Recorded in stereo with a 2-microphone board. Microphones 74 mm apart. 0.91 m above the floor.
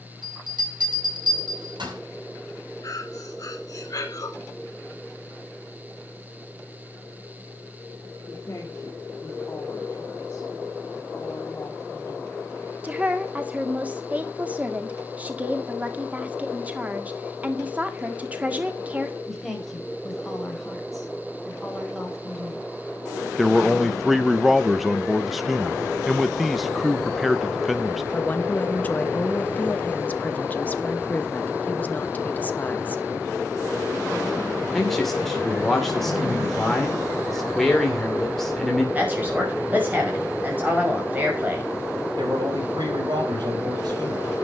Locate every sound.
0.2 s a bell: 85° right, 7.5 m
2.8 s breathing: 50° left (ahead or behind), 3 m
8.3 s a woman speaking: 30° left (ahead or behind), 2.5 m
12.8 s a woman speaking: 20° right (ahead or behind), 1.9 m
19.3 s a woman speaking: centre (ahead or behind), 5.5 m
23.4 s a man speaking: centre (ahead or behind), 0.8 m
28.1 s a woman speaking: 20° left (ahead or behind), 1.2 m
34.7 s a man speaking: 5° left (ahead or behind), 2.5 m
38.9 s a man speaking: 25° right (ahead or behind), 6 m
42.2 s a man speaking: 70° right (ahead or behind), 5 m